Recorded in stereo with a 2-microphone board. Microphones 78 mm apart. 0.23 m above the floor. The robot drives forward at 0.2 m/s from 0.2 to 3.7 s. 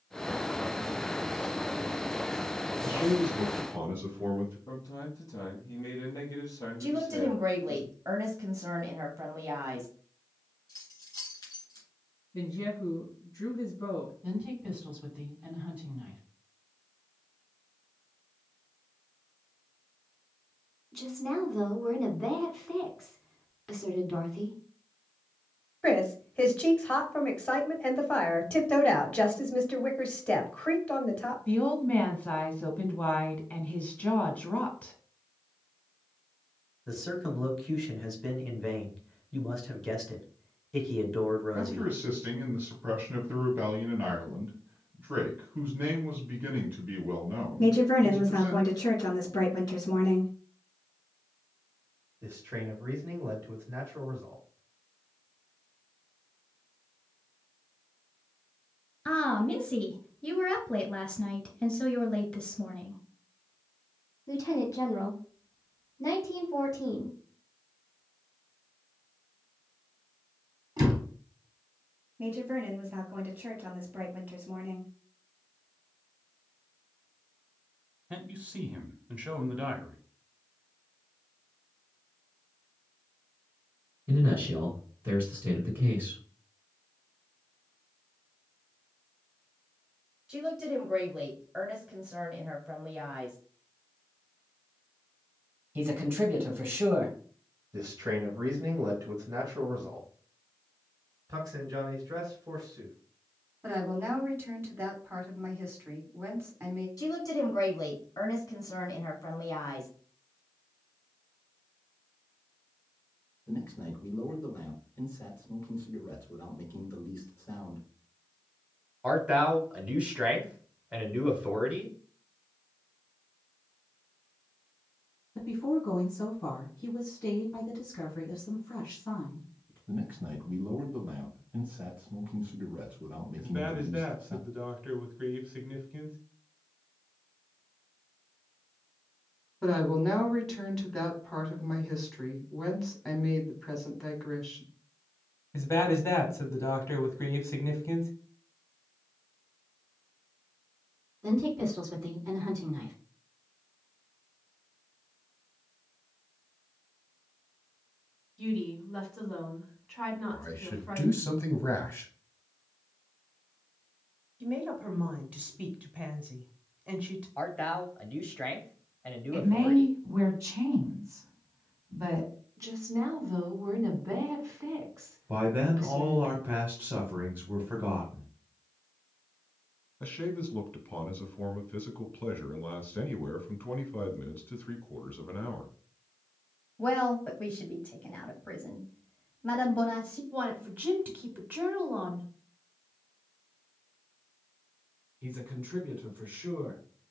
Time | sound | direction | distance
2.8 | a man speaking | 30° right (ahead or behind) | 1.8 m
4.7 | a man speaking | 55° left (ahead or behind) | 2.5 m
6.8 | a woman speaking | 45° right (ahead or behind) | 1.2 m
10.7 | keys jangling | 55° left (ahead or behind) | 2.5 m
12.3 | a woman speaking | 45° left (ahead or behind) | 2.5 m
14.2 | a woman speaking | 15° right (ahead or behind) | 2 m
20.9 | a woman speaking | centre (ahead or behind) | 1.9 m
25.8 | a woman speaking | 15° left (ahead or behind) | 1.0 m
31.5 | a woman speaking | 20° left (ahead or behind) | 1.0 m
36.9 | a man speaking | centre (ahead or behind) | 1.4 m
41.5 | a man speaking | 25° right (ahead or behind) | 1.4 m
47.6 | a woman speaking | 55° left (ahead or behind) | 2.5 m
52.2 | a man speaking | 30° right (ahead or behind) | 2.5 m
59.0 | a woman speaking | 15° left (ahead or behind) | 1.0 m
64.3 | a woman speaking | 45° left (ahead or behind) | 2.0 m
70.8 | a door slam | 60° right (ahead or behind) | 2.5 m
72.2 | a woman speaking | 25° right (ahead or behind) | 1.8 m
78.1 | a man speaking | 15° right (ahead or behind) | 0.9 m
84.1 | a man speaking | 25° right (ahead or behind) | 2.0 m
90.3 | a woman speaking | 10° right (ahead or behind) | 1.1 m
95.8 | a man speaking | 30° right (ahead or behind) | 1.5 m
97.7 | a man speaking | 45° right (ahead or behind) | 1.3 m
101.3 | a man speaking | 50° right (ahead or behind) | 2.5 m
103.6 | a woman speaking | 35° right (ahead or behind) | 1.9 m
107.0 | a woman speaking | 50° left (ahead or behind) | 2.0 m
113.5 | a man speaking | 35° left (ahead or behind) | 3 m
119.0 | a man speaking | 15° right (ahead or behind) | 1.2 m
125.3 | a woman speaking | 35° left (ahead or behind) | 2.5 m
129.9 | a man speaking | 20° right (ahead or behind) | 1.5 m
133.4 | a man speaking | 15° right (ahead or behind) | 1.3 m
139.6 | a woman speaking | 5° left (ahead or behind) | 1.5 m
145.5 | a man speaking | 35° left (ahead or behind) | 1.3 m
151.2 | a woman speaking | 40° right (ahead or behind) | 1.9 m
158.4 | a woman speaking | 5° left (ahead or behind) | 2.0 m
160.3 | a man speaking | 30° left (ahead or behind) | 1.1 m
164.4 | a woman speaking | 20° right (ahead or behind) | 0.9 m
167.4 | a man speaking | 15° left (ahead or behind) | 1.0 m
169.3 | a woman speaking | 40° right (ahead or behind) | 2 m
172.6 | a woman speaking | 40° right (ahead or behind) | 1.7 m
175.3 | a man speaking | 25° right (ahead or behind) | 1.1 m
180.0 | a man speaking | 20° left (ahead or behind) | 1.0 m
186.8 | a woman speaking | 20° left (ahead or behind) | 1.2 m
190.3 | a woman speaking | 25° right (ahead or behind) | 1.1 m
195.2 | a man speaking | 25° right (ahead or behind) | 1.8 m